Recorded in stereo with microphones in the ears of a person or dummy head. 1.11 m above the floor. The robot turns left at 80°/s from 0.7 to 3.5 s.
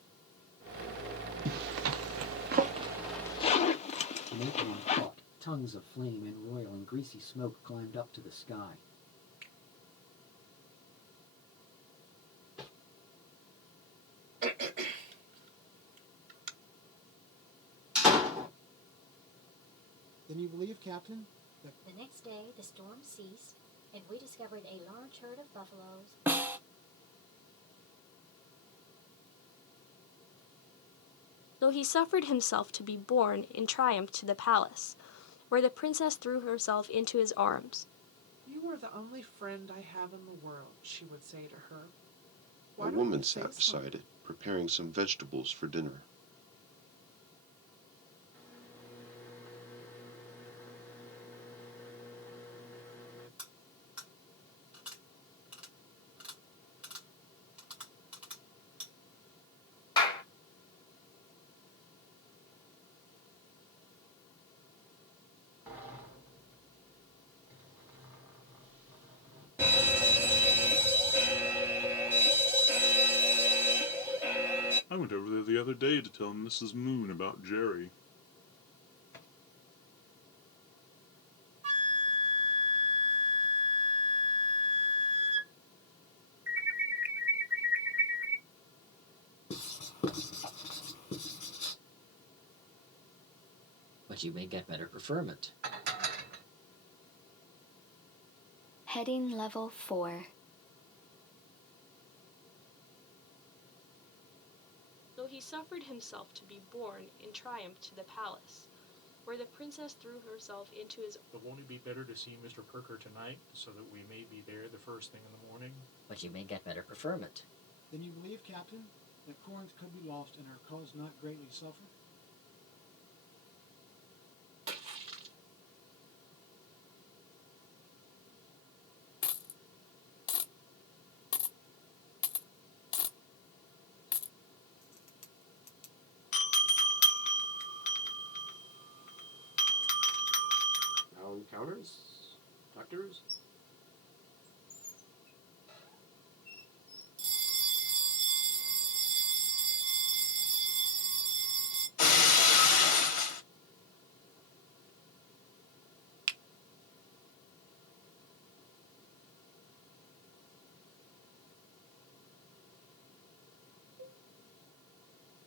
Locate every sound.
1.4 s a zipper: 40° right (ahead or behind), 0.5 m; by 5.1 s 25° left (ahead or behind), 0.5 m
4.3 s a man speaking: 30° left (ahead or behind), 1.8 m
9.4 s a finger snap: 15° right (ahead or behind), 3 m
12.6 s a whoosh: 5° right (ahead or behind), 2.5 m
14.4 s throat clearing: 50° right (ahead or behind), 1.3 m
17.9 s a door slam: 5° right (ahead or behind), 2 m
20.3 s a man speaking: 25° right (ahead or behind), 0.6 m
21.8 s a woman speaking: 20° right (ahead or behind), 2.0 m
26.3 s a snare drum: 5° right (ahead or behind), 0.5 m
31.6 s a woman speaking: 70° left (ahead or behind), 0.5 m
38.5 s a woman speaking: 45° right (ahead or behind), 1.2 m
42.8 s a man speaking: 35° right (ahead or behind), 0.7 m
48.3 s a microwave: 10° left (ahead or behind), 2 m
53.4 s cutlery clinking: 10° right (ahead or behind), 2.5 m
60.0 s a clap: 20° left (ahead or behind), 1.7 m
65.7 s a sliding door: 15° right (ahead or behind), 1.7 m
69.6 s an alarm: 15° right (ahead or behind), 1.6 m
74.9 s a man speaking: 40° left (ahead or behind), 0.6 m
79.1 s a drawer: 15° left (ahead or behind), 2 m
81.6 s a flute: 35° right (ahead or behind), 1.6 m
86.5 s an alarm: 5° right (ahead or behind), 0.7 m
89.5 s writing: 35° left (ahead or behind), 1.5 m
94.1 s a man speaking: 25° right (ahead or behind), 0.9 m
95.6 s dishes clattering: 55° right (ahead or behind), 1.0 m
98.9 s a woman speaking: 5° left (ahead or behind), 0.7 m
105.2 s a woman speaking: centre (ahead or behind), 0.9 m
111.3 s a man speaking: 15° right (ahead or behind), 1.9 m
116.1 s a man speaking: 25° left (ahead or behind), 1.2 m
117.9 s a man speaking: 25° left (ahead or behind), 2.5 m
124.7 s a splash: 35° right (ahead or behind), 0.9 m
129.2 s a dropped coin: 25° left (ahead or behind), 0.9 m
134.8 s a crack: 25° left (ahead or behind), 1.5 m
136.3 s a doorbell: 30° left (ahead or behind), 1.6 m
141.1 s a man speaking: 20° right (ahead or behind), 2.5 m
143.3 s a squeak: 5° left (ahead or behind), 2.5 m
147.2 s a bell: 30° right (ahead or behind), 1.0 m
152.0 s breaking glass: 40° left (ahead or behind), 1.0 m
156.3 s a finger snap: 55° right (ahead or behind), 0.6 m
164.0 s a cowbell: 55° right (ahead or behind), 1.5 m